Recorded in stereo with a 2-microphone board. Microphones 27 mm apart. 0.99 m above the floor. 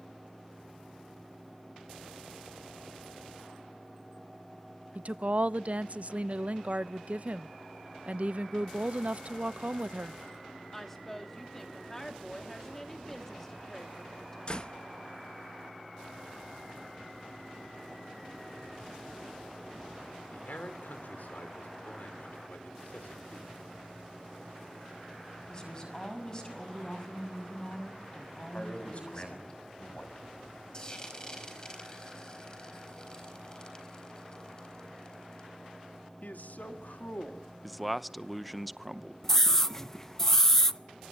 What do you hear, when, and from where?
5.0 s a woman speaking: 45° right (ahead or behind), 0.6 m
10.7 s a woman speaking: 10° left (ahead or behind), 1.9 m
14.5 s a door slam: 40° left (ahead or behind), 0.9 m
20.3 s a man speaking: 75° left (ahead or behind), 3.5 m
25.5 s a woman speaking: 25° left (ahead or behind), 6 m
28.5 s a man speaking: 40° left (ahead or behind), 6.5 m
30.7 s frying: 30° left (ahead or behind), 4 m
36.2 s a man speaking: 75° left (ahead or behind), 2 m
37.6 s a man speaking: 5° left (ahead or behind), 0.7 m
39.2 s a scream: 15° left (ahead or behind), 0.8 m